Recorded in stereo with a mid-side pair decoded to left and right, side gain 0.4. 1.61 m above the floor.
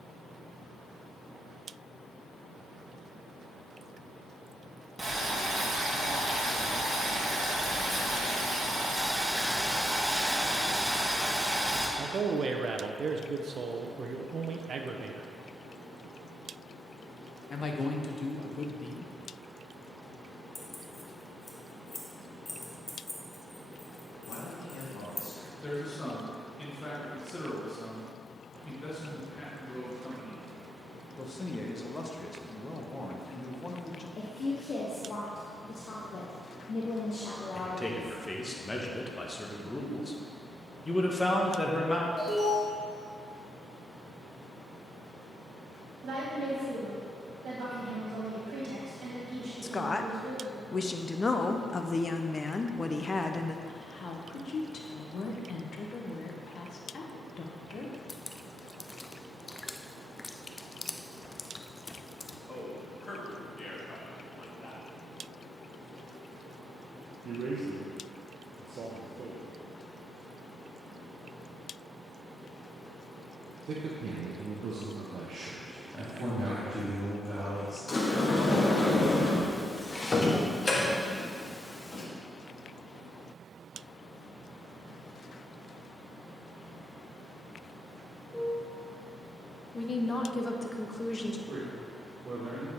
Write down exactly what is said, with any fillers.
Now go away, rattle. There's good soul, or you're only aggravator. Am I going to do a good deed? There's a sum, in fact, a considerable sum, investment in patent growth company. Dulcinea is illustrious and well-born, and the one which... A few kids walked the top with, nibbling chaparral. Taking her face, measured it by certain rules, you would have found that her mouth... Scott, wishing to know of the young man what he had in the... How could you tell where it entered or where it passed out, Doctor? Oh, Kirk dare like that. You raised it. It's all the foot. Thick of pain in the bosom of my shirt, I formed out to the old ballads. We need not give up the conclusions. We're learning.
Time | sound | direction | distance
5.0 | boiling | 15° right | 2.5 m
12.0 | a man speaking | 55° right | 0.8 m
17.5 | a man speaking | 45° left | 1.1 m
20.6 | keys jangling | 25° left | 1.5 m
24.2 | a man speaking | 70° left | 2 m
25.6 | a man speaking | 30° left | 1.9 m
31.2 | a man speaking | 30° left | 1.2 m
34.2 | a woman speaking | 50° left | 1.2 m
37.5 | a man speaking | 20° left | 1.4 m
42.2 | an alarm | 40° left | 2.5 m
46.0 | a woman speaking | 70° right | 1.8 m
49.6 | a woman speaking | 30° left | 0.7 m
53.6 | a woman speaking | 60° left | 1.2 m
58.1 | dripping | 25° left | 0.5 m
62.5 | a man speaking | 30° left | 2.5 m
67.2 | a man speaking | 60° right | 1.0 m
73.7 | a man speaking | 60° right | 1.0 m
75.9 | a man speaking | 10° left | 3 m
77.9 | a sliding door | 35° left | 1.4 m
88.3 | a piano | 10° left | 2.5 m
89.7 | a woman speaking | 30° left | 1.0 m
91.5 | a man speaking | 45° right | 1.9 m